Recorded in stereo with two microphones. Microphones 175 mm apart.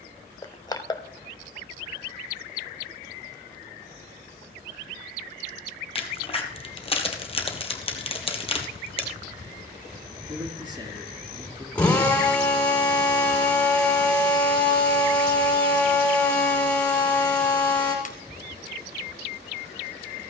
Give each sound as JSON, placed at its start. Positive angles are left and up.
{"t": 0.4, "sound": "crushing", "side_deg": 20, "distance_m": 0.7}
{"t": 6.0, "sound": "a crack", "side_deg": 35, "distance_m": 1.5}
{"t": 10.3, "sound": "a man speaking", "side_deg": -25, "distance_m": 2.0}
{"t": 11.8, "sound": "a drill", "side_deg": 10, "distance_m": 5.0}
{"t": 18.1, "sound": "a ringtone", "side_deg": 45, "distance_m": 1.3}